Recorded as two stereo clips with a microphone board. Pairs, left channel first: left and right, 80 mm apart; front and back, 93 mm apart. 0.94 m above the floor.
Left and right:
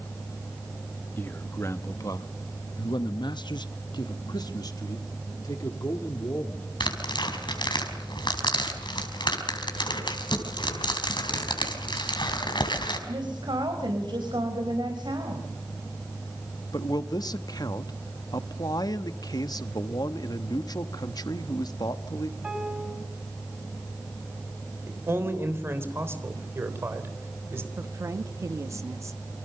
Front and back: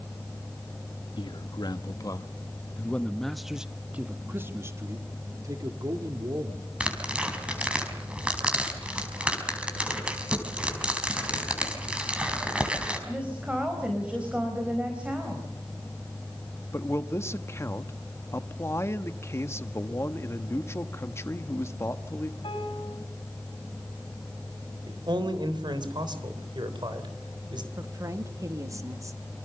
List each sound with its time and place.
1.2 s a man speaking: 25° left, 1.3 m; by 6.7 s 140° left, 2.5 m
6.8 s tearing paper: 105° left, 4.5 m
13.1 s a woman speaking: 100° right, 4 m
16.7 s a man speaking: 60° left, 1.3 m
22.4 s a piano: 10° right, 4.5 m
24.9 s a man speaking: 145° right, 3 m
27.8 s a woman speaking: 130° right, 1.7 m